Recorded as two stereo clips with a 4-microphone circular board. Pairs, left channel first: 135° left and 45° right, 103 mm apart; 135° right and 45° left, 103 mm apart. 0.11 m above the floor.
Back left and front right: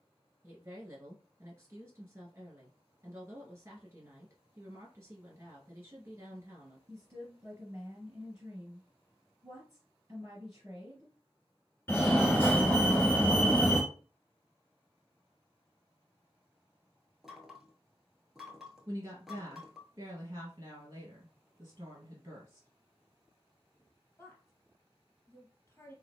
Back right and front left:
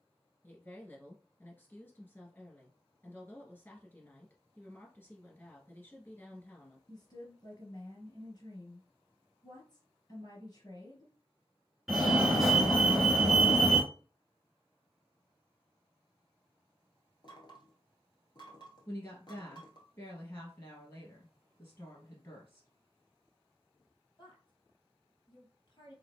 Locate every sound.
0.4 s a woman speaking: 85° right, 1.9 m
6.9 s a woman speaking: 100° right, 2.5 m
11.9 s a fire alarm: 130° left, 2 m
17.2 s knocking: 130° right, 1.0 m
18.9 s a woman speaking: 90° right, 1.6 m
24.2 s a woman speaking: 160° right, 2.5 m